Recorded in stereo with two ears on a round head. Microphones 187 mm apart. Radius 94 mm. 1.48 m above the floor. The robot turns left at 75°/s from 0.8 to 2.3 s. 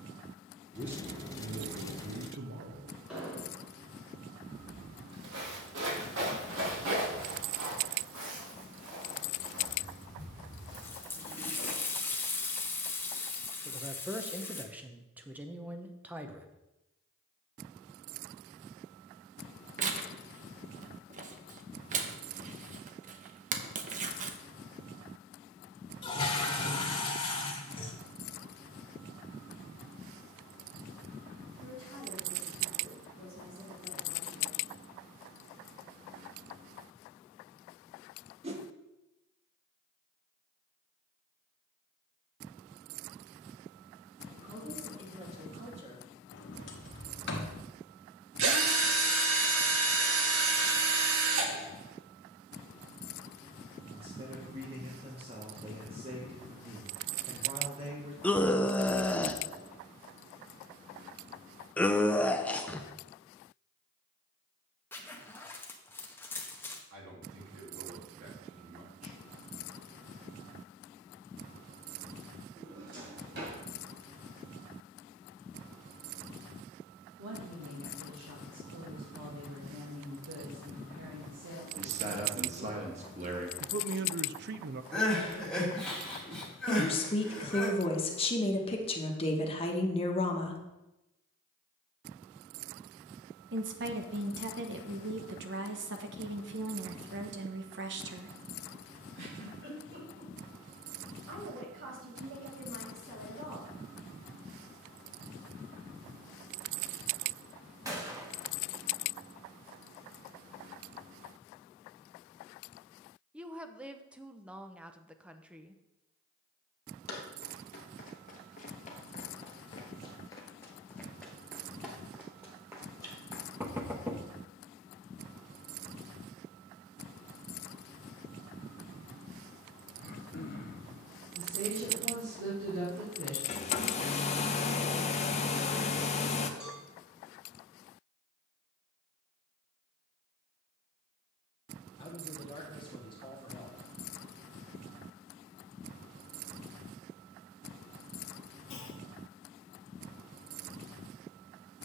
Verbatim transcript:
Our first introduction to a genuine tide rip. Sat up in silence, glaring. He put me under his treatment up there. Her sweet, clear voice, she made a picture of David hiding near Rama. In spite of being tepid, it relieved the dry, suffocating feeling in her throat and refreshed her. I know what it cost you to make up your mind to sell a dog. You have lived too long out of the country. The sage at once lifted up the fish. Out into the darkness with his call for help.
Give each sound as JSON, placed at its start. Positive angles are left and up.
{"t": 0.8, "sound": "a man speaking", "azimuth_deg": -5, "distance_m": 1.1}
{"t": 3.1, "sound": "an explosion", "side_deg": -5, "distance_m": 3.5}
{"t": 4.5, "sound": "footsteps", "side_deg": -45, "distance_m": 3.5}
{"t": 10.7, "sound": "a running tap", "side_deg": 10, "distance_m": 0.9}
{"t": 13.7, "sound": "a man speaking", "side_deg": -5, "distance_m": 0.7}
{"t": 19.8, "sound": "tearing paper", "side_deg": -40, "distance_m": 0.8}
{"t": 26.0, "sound": "a toilet flushing", "side_deg": 25, "distance_m": 1.5}
{"t": 31.6, "sound": "a woman speaking", "side_deg": -45, "distance_m": 4.0}
{"t": 38.4, "sound": "a whoosh", "side_deg": -30, "distance_m": 0.9}
{"t": 44.3, "sound": "a woman speaking", "side_deg": -30, "distance_m": 2.5}
{"t": 46.3, "sound": "a sliding door", "side_deg": 60, "distance_m": 1.5}
{"t": 48.4, "sound": "a drill", "side_deg": -70, "distance_m": 1.6}
{"t": 53.9, "sound": "a man speaking", "side_deg": -30, "distance_m": 1.4}
{"t": 58.2, "sound": "a scream", "side_deg": 5, "distance_m": 0.6}
{"t": 64.9, "sound": "a zipper", "side_deg": 10, "distance_m": 0.9}
{"t": 66.9, "sound": "a man speaking", "side_deg": -80, "distance_m": 2.5}
{"t": 72.6, "sound": "a drawer", "side_deg": -55, "distance_m": 4.0}
{"t": 77.2, "sound": "a woman speaking", "side_deg": -80, "distance_m": 1.6}
{"t": 81.8, "sound": "a man speaking", "side_deg": -30, "distance_m": 1.5}
{"t": 83.6, "sound": "a man speaking", "side_deg": -50, "distance_m": 0.5}
{"t": 84.9, "sound": "crying", "side_deg": 5, "distance_m": 2.5}
{"t": 86.7, "sound": "a woman speaking", "side_deg": 25, "distance_m": 1.1}
{"t": 93.5, "sound": "a woman speaking", "side_deg": -60, "distance_m": 1.0}
{"t": 99.1, "sound": "a giggle", "side_deg": -65, "distance_m": 4.5}
{"t": 101.3, "sound": "a woman speaking", "side_deg": -65, "distance_m": 3.0}
{"t": 107.8, "sound": "a gunshot", "side_deg": -15, "distance_m": 1.1}
{"t": 113.3, "sound": "a woman speaking", "side_deg": -5, "distance_m": 0.5}
{"t": 117.1, "sound": "running footsteps", "side_deg": 50, "distance_m": 2.5}
{"t": 123.6, "sound": "knocking", "side_deg": -10, "distance_m": 0.9}
{"t": 130.0, "sound": "throat clearing", "side_deg": 45, "distance_m": 1.1}
{"t": 131.3, "sound": "a woman speaking", "side_deg": -55, "distance_m": 3.5}
{"t": 133.5, "sound": "a hair dryer", "side_deg": 30, "distance_m": 0.6}
{"t": 136.6, "sound": "a cowbell", "side_deg": -5, "distance_m": 4.0}
{"t": 142.0, "sound": "a man speaking", "side_deg": 25, "distance_m": 1.2}
{"t": 148.7, "sound": "a clunk", "side_deg": 60, "distance_m": 1.6}